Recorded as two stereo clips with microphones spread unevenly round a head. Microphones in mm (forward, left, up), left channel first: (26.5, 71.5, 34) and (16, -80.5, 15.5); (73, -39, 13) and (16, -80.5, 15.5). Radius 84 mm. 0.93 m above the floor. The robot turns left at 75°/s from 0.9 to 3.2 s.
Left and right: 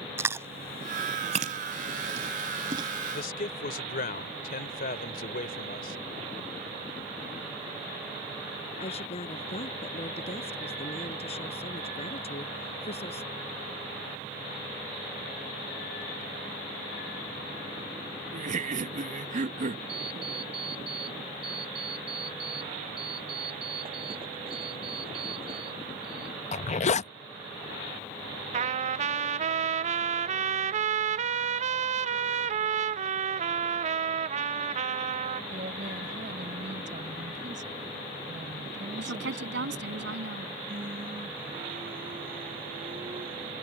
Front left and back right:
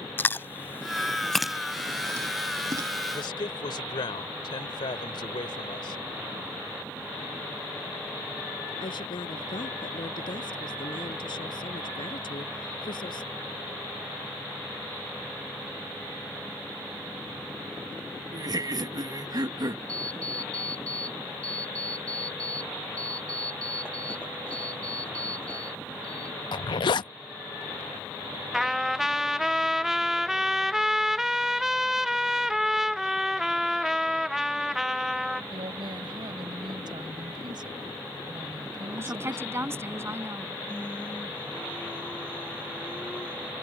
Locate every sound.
0.2 s chewing: 15° right; by 2.9 s 165° right
3.1 s a man speaking: 65° left; by 6.0 s 55° left
8.8 s a woman speaking: 35° left
18.3 s laughter: 125° right
19.9 s an alarm clock: 35° right
26.5 s a zipper: 40° left
28.5 s a trumpet: 60° right
35.5 s a woman speaking: 140° right
39.0 s a woman speaking: 90° right
40.7 s singing: 40° right